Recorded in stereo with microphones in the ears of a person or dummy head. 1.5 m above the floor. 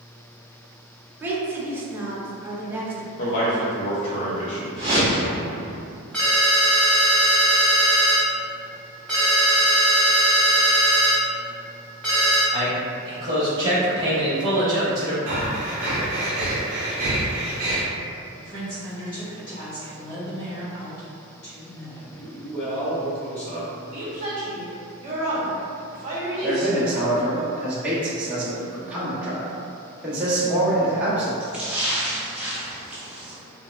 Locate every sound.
1.2 s a woman speaking: 15° right (ahead or behind), 0.8 m
3.2 s a man speaking: 40° left (ahead or behind), 1.0 m
4.8 s a whoosh: 30° right (ahead or behind), 0.9 m
6.1 s a ringtone: 5° left (ahead or behind), 0.5 m
12.5 s a man speaking: 30° right (ahead or behind), 1.2 m
15.3 s breathing: 40° right (ahead or behind), 0.7 m
18.4 s a woman speaking: 30° left (ahead or behind), 1.7 m
22.1 s a man speaking: 10° left (ahead or behind), 2.0 m
23.9 s a woman speaking: 40° right (ahead or behind), 0.9 m
26.4 s a man speaking: 10° right (ahead or behind), 0.8 m
31.4 s a splash: 5° right (ahead or behind), 0.6 m